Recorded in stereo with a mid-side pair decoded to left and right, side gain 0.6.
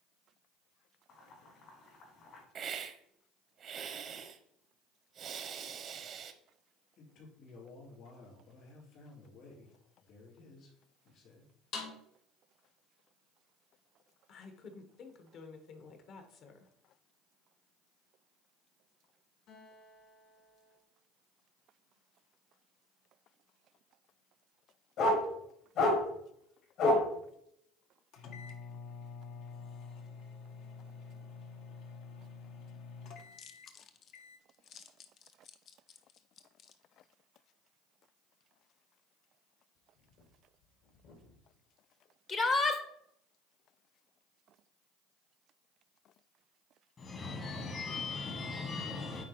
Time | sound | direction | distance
1.1 | boiling | 60° left | 3 m
2.5 | a hiss | 45° right | 0.8 m
7.0 | a man speaking | 55° left | 3.5 m
11.7 | a snare drum | 65° left | 2.5 m
14.3 | a woman speaking | 60° left | 1.4 m
19.5 | a guitar | 60° left | 3.5 m
25.0 | a dog barking | 70° left | 3.5 m
28.1 | a microwave | 70° left | 1.0 m
33.4 | chewing | 55° left | 0.7 m
39.8 | breathing | 65° left | 2.5 m
42.3 | a shout | 40° left | 1.0 m
47.0 | a phone ringing | 35° left | 1.3 m